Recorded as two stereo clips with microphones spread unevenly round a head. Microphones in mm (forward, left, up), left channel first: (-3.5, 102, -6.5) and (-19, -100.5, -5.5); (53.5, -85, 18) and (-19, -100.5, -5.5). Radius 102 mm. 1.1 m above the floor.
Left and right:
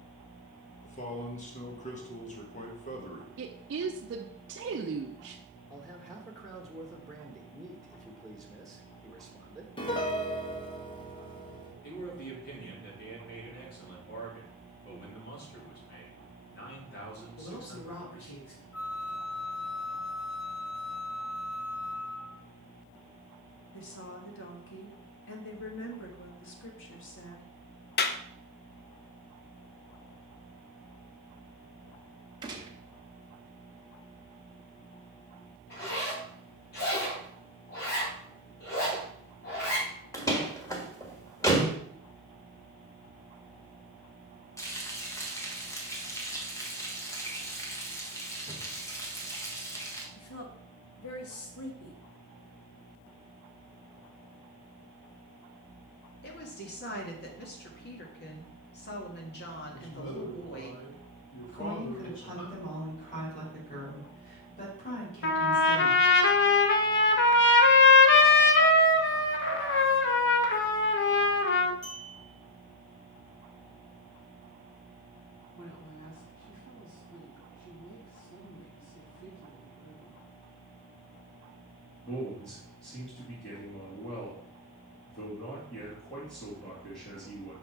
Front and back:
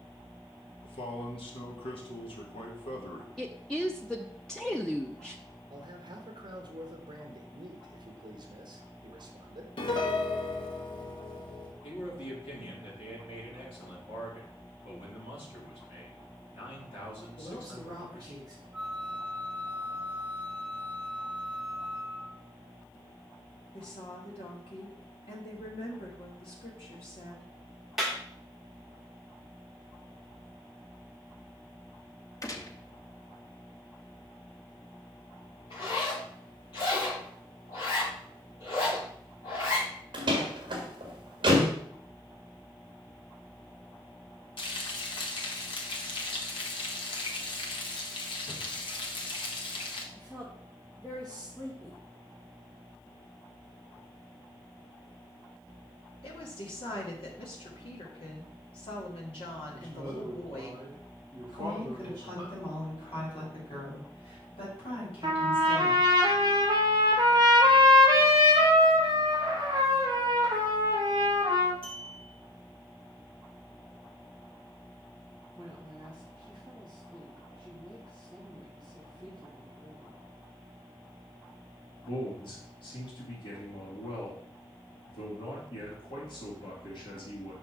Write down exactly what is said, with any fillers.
Fallen snow crystals are quite feathery. It is the deluge. I'll have half a crown's worth of brandy. Neat, if you please, miss, he responded. They were of the opinion that they had made an excellent bargain, but when the muster was made, nine thousand six hundred... Well, the cheeks. They saw the donkey, and they remembered what the scripture said. I felt very sleepy. It was decided that Mister Peterkin, Solomon John, and the little boy... Queen could have hugged them all and cried like a girl, but pride kept him steady. When at last she fell asleep, she waked suddenly so faintly in the room. Bones seems to be getting on well, though not yet quite so buckish as he was.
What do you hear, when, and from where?
0.8 s a man speaking: 30° left, 1.5 m
3.4 s a woman speaking: 85° right, 0.6 m
5.7 s a man speaking: 175° left, 1.0 m
9.8 s a piano: 20° left, 0.9 m
11.8 s a man speaking: 40° left, 3 m
17.4 s a man speaking: 85° left, 1.9 m
18.7 s a flute: 105° left, 1.3 m
23.7 s a woman speaking: 50° left, 1.4 m
28.0 s a clap: 120° left, 0.6 m
32.4 s a gunshot: 25° right, 1.1 m
35.7 s a zipper: 40° left, 3.5 m
40.1 s a door slam: 160° left, 1.6 m
44.6 s frying: 10° left, 1.4 m
50.1 s a woman speaking: 100° left, 1.4 m
56.2 s a woman speaking: 40° left, 1.6 m
59.7 s a man speaking: 115° left, 2.5 m
61.5 s a woman speaking: 30° left, 3.5 m
65.2 s a trumpet: 120° left, 0.9 m
71.8 s a clink: 45° left, 3.5 m
75.5 s a woman speaking: 90° left, 4 m
82.0 s a man speaking: 20° left, 2.5 m